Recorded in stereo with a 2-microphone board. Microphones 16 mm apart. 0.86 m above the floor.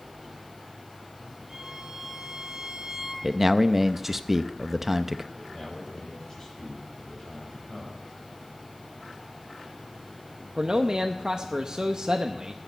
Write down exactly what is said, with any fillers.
It now remains to speak of the time to come. For no man prospers so suddenly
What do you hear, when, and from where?
1.5 s a violin: 35° right (ahead or behind), 5 m
3.2 s a man speaking: 20° right (ahead or behind), 0.5 m
5.3 s a man speaking: 40° left (ahead or behind), 4.5 m
10.6 s a man speaking: 55° right (ahead or behind), 0.7 m